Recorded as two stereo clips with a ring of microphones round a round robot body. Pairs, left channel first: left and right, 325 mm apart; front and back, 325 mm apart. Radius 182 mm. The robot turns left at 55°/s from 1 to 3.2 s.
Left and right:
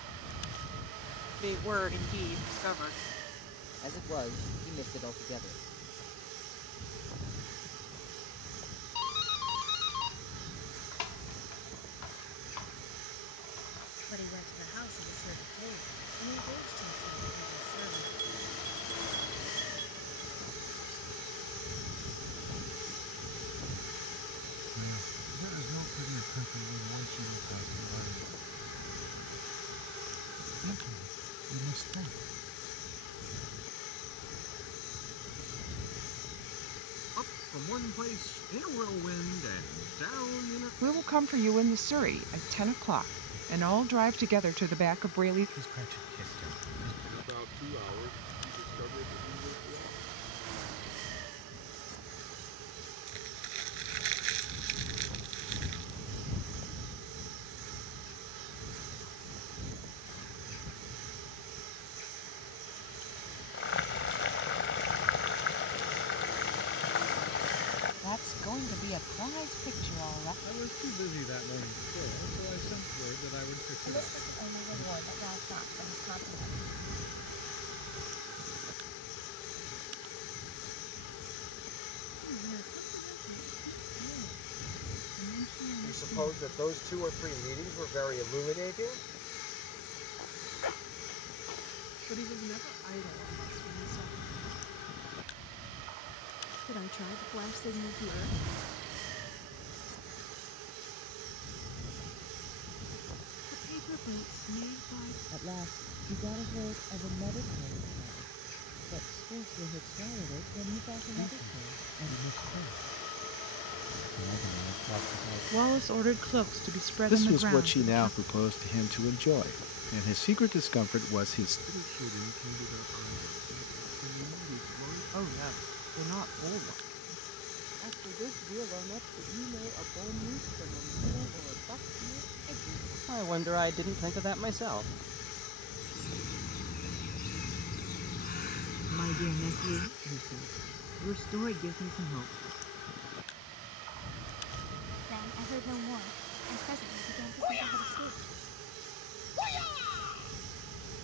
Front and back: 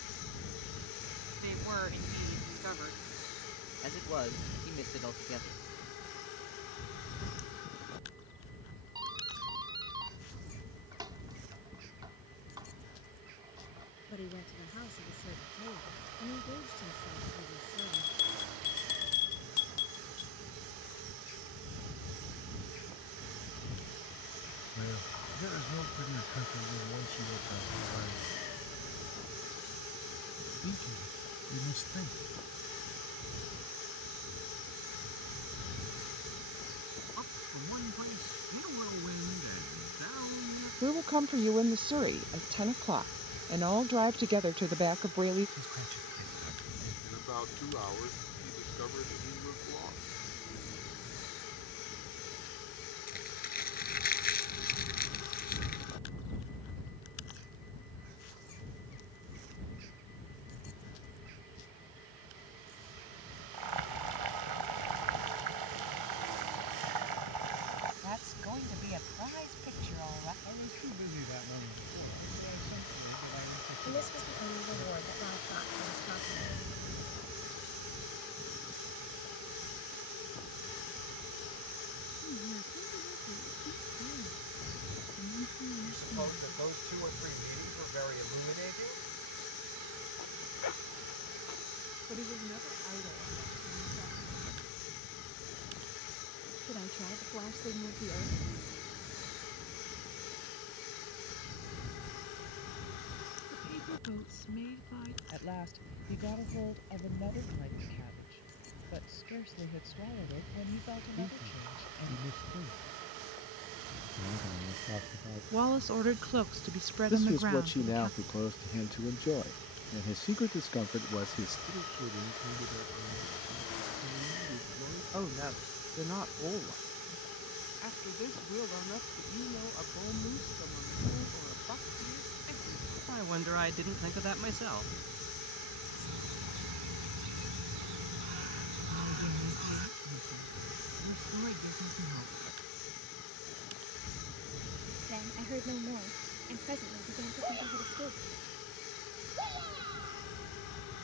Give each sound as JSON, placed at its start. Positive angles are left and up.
{"t": 1.4, "sound": "a woman speaking", "azimuth_deg": -155}
{"t": 3.8, "sound": "a man speaking", "azimuth_deg": 20}
{"t": 8.9, "sound": "a doorbell", "azimuth_deg": 100}
{"t": 14.1, "sound": "a woman speaking", "azimuth_deg": 75}
{"t": 17.8, "sound": "a bell", "azimuth_deg": -20}
{"t": 24.8, "sound": "a man speaking", "azimuth_deg": -45}
{"t": 30.6, "sound": "a man speaking", "azimuth_deg": -50}
{"t": 37.2, "sound": "a man speaking", "azimuth_deg": 130}
{"t": 40.8, "sound": "a woman speaking", "azimuth_deg": -105}
{"t": 45.6, "sound": "a man speaking", "azimuth_deg": -150}
{"t": 47.0, "sound": "a man speaking", "azimuth_deg": -30}
{"t": 53.1, "sound": "crumpling", "azimuth_deg": -65}
{"t": 63.5, "sound": "boiling", "azimuth_deg": 145}
{"t": 68.0, "sound": "a woman speaking", "azimuth_deg": 165}
{"t": 70.4, "sound": "a man speaking", "azimuth_deg": 140}
{"t": 73.8, "sound": "a woman speaking", "azimuth_deg": -60}
{"t": 82.2, "sound": "a woman speaking", "azimuth_deg": 65}
{"t": 85.8, "sound": "a man speaking", "azimuth_deg": 170}
{"t": 90.2, "sound": "a zipper", "azimuth_deg": 50}
{"t": 92.1, "sound": "a woman speaking", "azimuth_deg": 95}
{"t": 96.7, "sound": "a woman speaking", "azimuth_deg": 70}
{"t": 103.5, "sound": "a woman speaking", "azimuth_deg": 50}
{"t": 105.3, "sound": "a woman speaking", "azimuth_deg": -10}
{"t": 111.2, "sound": "a man speaking", "azimuth_deg": 110}
{"t": 114.2, "sound": "a man speaking", "azimuth_deg": 100}
{"t": 115.5, "sound": "a woman speaking", "azimuth_deg": -135}
{"t": 117.1, "sound": "a man speaking", "azimuth_deg": 75}
{"t": 121.7, "sound": "a man speaking", "azimuth_deg": -130}
{"t": 125.1, "sound": "a woman speaking", "azimuth_deg": -95}
{"t": 127.8, "sound": "a woman speaking", "azimuth_deg": -15}
{"t": 133.1, "sound": "a man speaking", "azimuth_deg": -165}
{"t": 135.8, "sound": "a bird", "azimuth_deg": 155}
{"t": 138.9, "sound": "a man speaking", "azimuth_deg": 175}
{"t": 145.1, "sound": "a woman speaking", "azimuth_deg": -115}
{"t": 147.4, "sound": "a shout", "azimuth_deg": 100}